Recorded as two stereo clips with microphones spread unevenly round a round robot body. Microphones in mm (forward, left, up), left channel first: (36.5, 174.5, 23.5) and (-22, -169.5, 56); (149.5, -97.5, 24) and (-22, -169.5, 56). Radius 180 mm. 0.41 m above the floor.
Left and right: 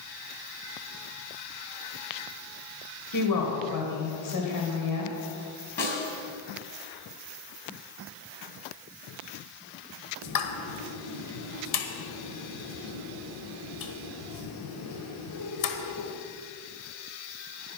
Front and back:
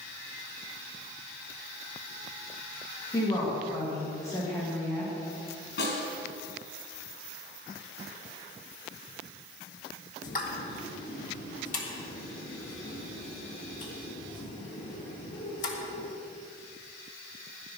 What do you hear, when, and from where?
3.1 s a woman speaking: 90° left, 2.5 m
5.8 s a snare drum: 20° left, 4 m
10.2 s a pop: 65° left, 1.5 m